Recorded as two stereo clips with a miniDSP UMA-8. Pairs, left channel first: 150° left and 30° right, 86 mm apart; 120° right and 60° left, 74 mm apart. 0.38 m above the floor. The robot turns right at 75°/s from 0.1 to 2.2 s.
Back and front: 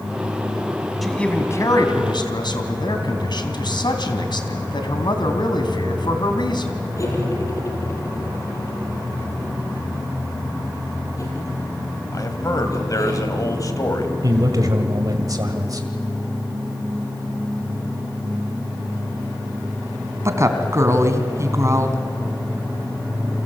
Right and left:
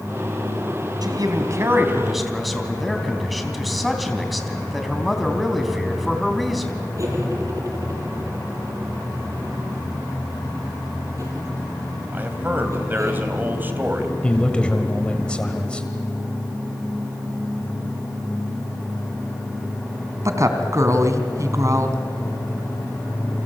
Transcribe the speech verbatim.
She even carried her distress over their condition to such an extent that her mother really feared for her reason. I have heard that there is an old story. He looked at her a moment in silence. "Buck up, girlie," he growled.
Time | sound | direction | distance
1.0 | a man speaking | 60° left | 3 m
7.0 | cutlery clinking | 105° left | 6.5 m
12.1 | a man speaking | 120° left | 2.5 m
14.2 | a man speaking | 50° right | 1.6 m
20.2 | a woman speaking | 20° left | 2.5 m